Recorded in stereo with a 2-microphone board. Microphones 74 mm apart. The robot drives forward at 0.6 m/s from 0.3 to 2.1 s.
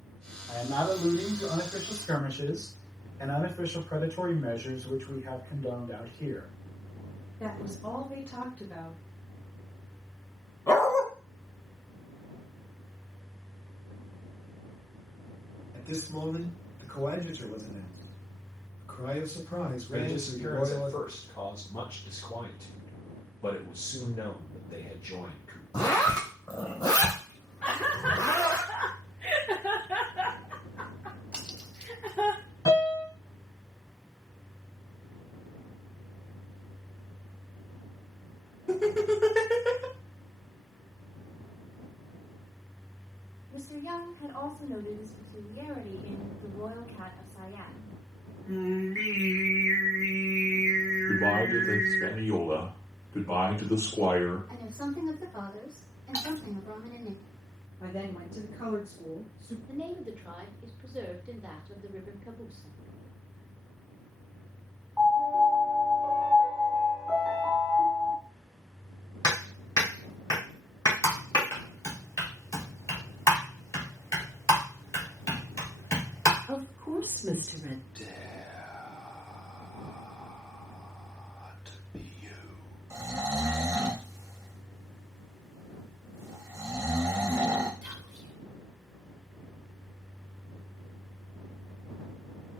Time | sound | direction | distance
0.5 | a man speaking | 65° left (ahead or behind) | 2.0 m
7.4 | a woman speaking | 20° left (ahead or behind) | 1.1 m
10.7 | a dog barking | 40° left (ahead or behind) | 0.9 m
15.7 | a man speaking | 55° left (ahead or behind) | 2.5 m
19.9 | a man speaking | 70° left (ahead or behind) | 2 m
25.7 | a zipper | 65° left (ahead or behind) | 1.0 m
27.6 | laughter | 25° left (ahead or behind) | 1.2 m
31.3 | a crack | 15° right (ahead or behind) | 0.7 m
32.6 | a piano | 80° left | 2.5 m
38.7 | laughter | centre (ahead or behind) | 0.7 m
43.5 | a woman speaking | 70° left (ahead or behind) | 2 m
48.5 | singing | 50° left (ahead or behind) | 1.5 m
51.1 | a man speaking | 40° left (ahead or behind) | 1.1 m
54.5 | a woman speaking | 60° left (ahead or behind) | 2.5 m
56.1 | a splash | 45° left (ahead or behind) | 0.8 m
57.8 | a woman speaking | 50° left (ahead or behind) | 2 m
59.7 | a woman speaking | 15° right (ahead or behind) | 0.9 m
65.0 | a piano | 10° right (ahead or behind) | 0.7 m
69.2 | hammering | 80° left | 2.5 m
71.0 | typing on a keyboard | 50° left (ahead or behind) | 1.8 m
76.5 | a woman speaking | 30° right (ahead or behind) | 0.9 m
78.0 | whispering | 15° left (ahead or behind) | 0.7 m
82.9 | snoring | 35° right (ahead or behind) | 0.8 m
87.8 | whispering | 15° right (ahead or behind) | 0.7 m